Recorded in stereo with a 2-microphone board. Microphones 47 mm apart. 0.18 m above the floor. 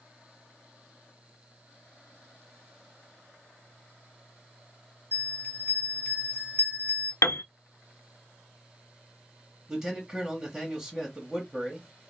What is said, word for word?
Lieutenant Colonel Nathaniel Smith of Woodbury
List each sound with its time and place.
5.1 s a bell: 45° left (ahead or behind), 1.8 m
7.2 s a piano: 65° left (ahead or behind), 0.6 m
9.7 s a man speaking: 5° right (ahead or behind), 1.8 m